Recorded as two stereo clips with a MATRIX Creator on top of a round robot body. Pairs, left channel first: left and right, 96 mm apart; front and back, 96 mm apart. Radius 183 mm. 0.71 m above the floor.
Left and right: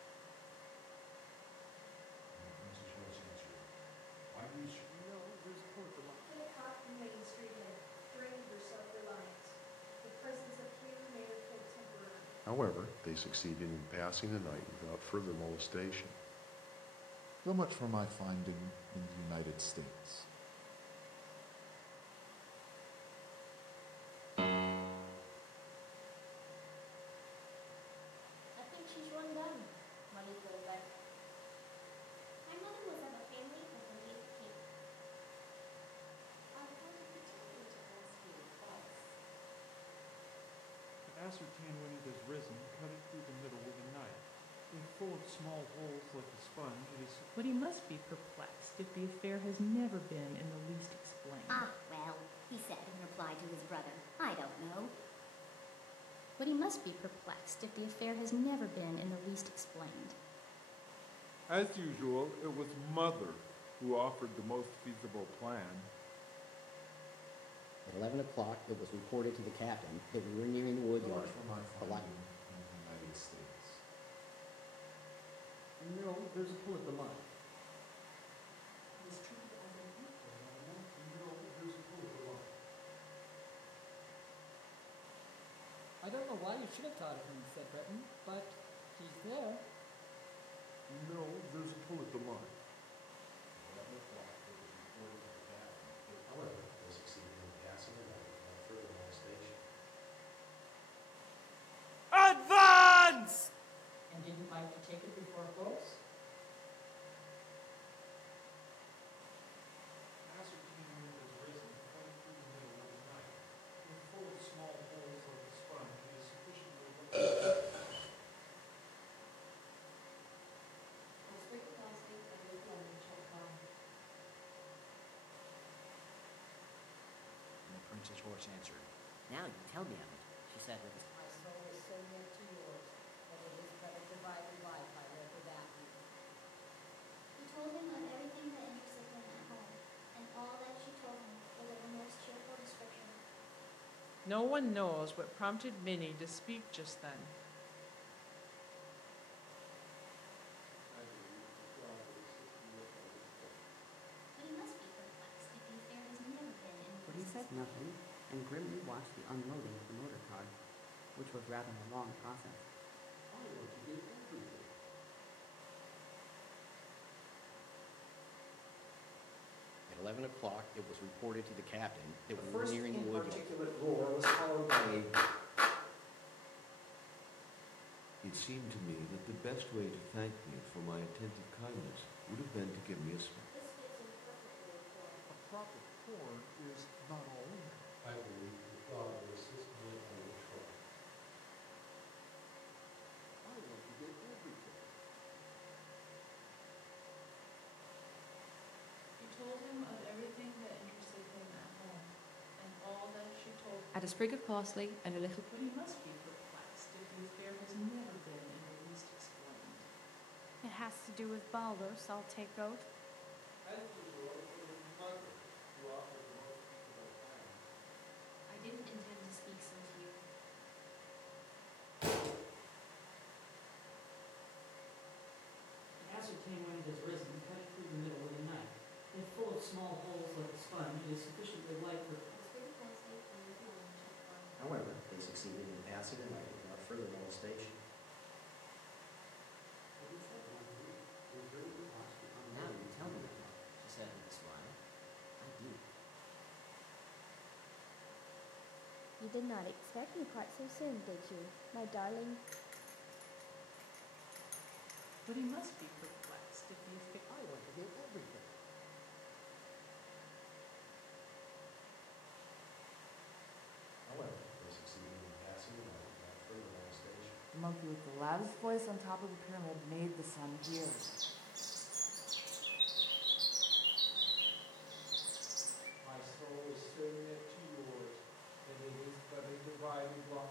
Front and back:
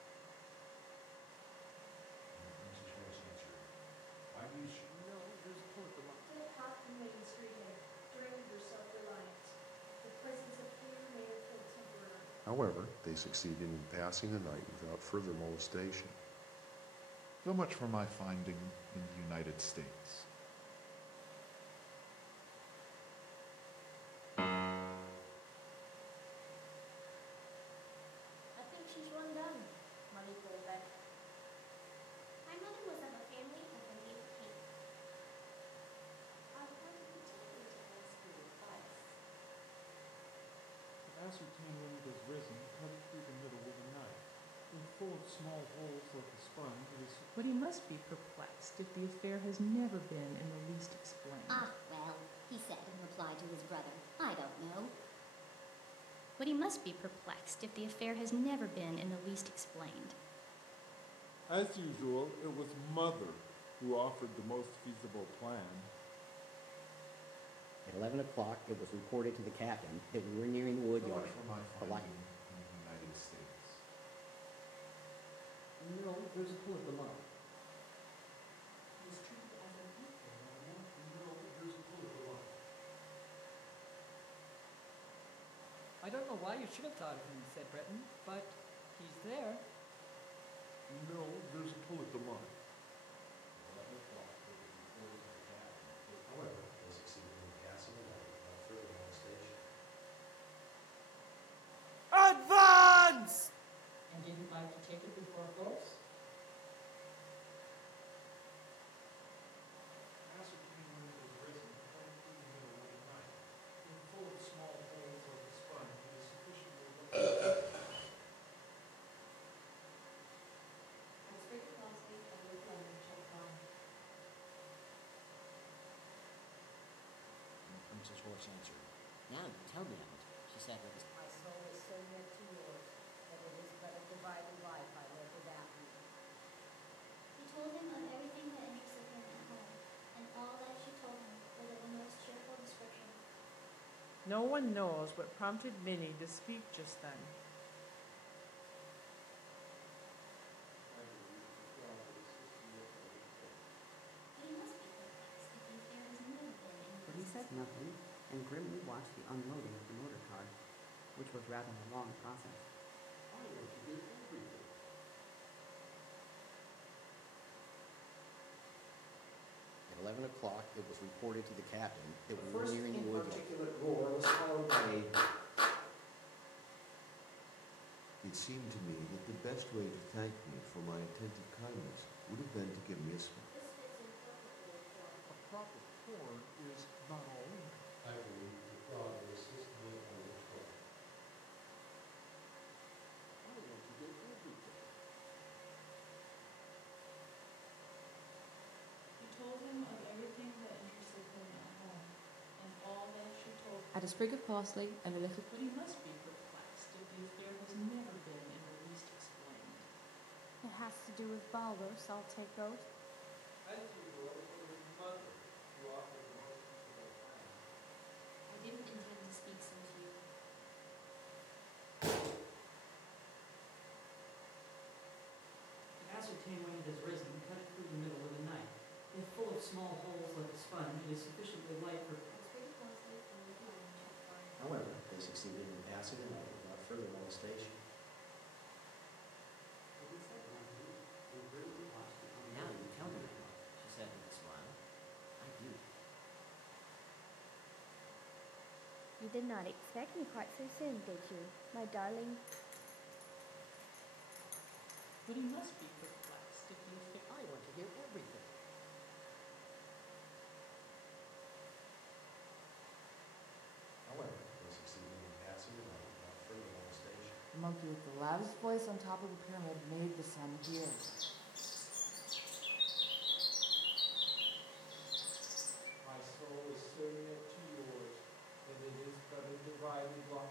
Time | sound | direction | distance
2.3 | a man speaking | 110° right | 5 m
4.9 | a man speaking | 115° right | 1.0 m
6.2 | a woman speaking | 145° right | 3.5 m
12.5 | a man speaking | 155° left | 0.7 m
17.4 | a man speaking | 105° right | 0.6 m
24.4 | a piano | 75° right | 0.8 m
28.6 | a woman speaking | 130° right | 1.6 m
32.5 | a woman speaking | 85° right | 2 m
36.5 | a woman speaking | 125° right | 2 m
41.1 | a man speaking | 10° left | 0.8 m
47.4 | a woman speaking | 150° right | 0.6 m
51.5 | a woman speaking | 155° left | 1.3 m
56.4 | a woman speaking | 90° left | 0.8 m
61.5 | a man speaking | 15° right | 0.7 m
67.9 | a man speaking | 120° left | 0.6 m
71.0 | a man speaking | 110° right | 2 m
75.8 | a man speaking | 10° right | 1.3 m
79.0 | a woman speaking | 30° right | 2.0 m
80.9 | a man speaking | 135° right | 4.5 m
86.0 | a man speaking | 95° right | 1.0 m
90.9 | a man speaking | 65° right | 1.0 m
93.5 | a man speaking | 155° right | 4 m
96.3 | a man speaking | 60° right | 2.5 m
102.1 | a shout | 170° left | 0.6 m
104.1 | a woman speaking | 170° right | 2.5 m
110.2 | a man speaking | 125° right | 3.5 m
117.1 | a bird | 75° right | 2 m
121.2 | a woman speaking | 75° right | 3 m
127.6 | a man speaking | 10° right | 0.8 m
129.3 | a man speaking | 20° right | 0.8 m
131.1 | a woman speaking | 125° left | 1.5 m
137.4 | a woman speaking | 130° right | 4 m
144.2 | a woman speaking | 5° left | 0.7 m
150.9 | a man speaking | 135° right | 2.5 m
154.4 | a woman speaking | 5° right | 2 m
157.1 | a man speaking | 45° right | 1.1 m
163.3 | a man speaking | 105° right | 2 m
169.9 | a man speaking | 160° right | 0.7 m
172.4 | a man speaking | 45° right | 2.5 m
174.2 | a clap | 15° left | 1.5 m
178.2 | a man speaking | 30° left | 1.0 m
183.5 | a woman speaking | 65° right | 2.5 m
185.3 | a man speaking | 45° left | 0.9 m
188.0 | a man speaking | 155° right | 3.5 m
193.4 | a man speaking | 20° left | 1.4 m
199.2 | a woman speaking | 15° right | 2.5 m
203.9 | a woman speaking | 175° left | 0.6 m
205.5 | a woman speaking | 145° right | 2.0 m
210.6 | a woman speaking | 5° left | 0.7 m
213.6 | a man speaking | 105° right | 5 m
218.5 | a woman speaking | 175° right | 1.6 m
222.0 | a thud | 120° right | 1.6 m
226.0 | a man speaking | 90° right | 2.5 m
232.3 | a woman speaking | 140° right | 2.5 m
234.6 | a man speaking | 150° right | 1.8 m
240.0 | a man speaking | 90° right | 3.5 m
242.5 | a man speaking | 120° right | 1.3 m
249.2 | a woman speaking | 105° left | 0.6 m
252.5 | a bell | 5° left | 0.8 m
255.3 | a woman speaking | 30° right | 1.1 m
257.3 | a man speaking | 90° left | 1.1 m
264.1 | a man speaking | 65° left | 1.8 m
267.5 | a woman speaking | 145° right | 1.0 m
270.6 | a bird | 40° right | 0.6 m
276.0 | a woman speaking | 125° right | 3 m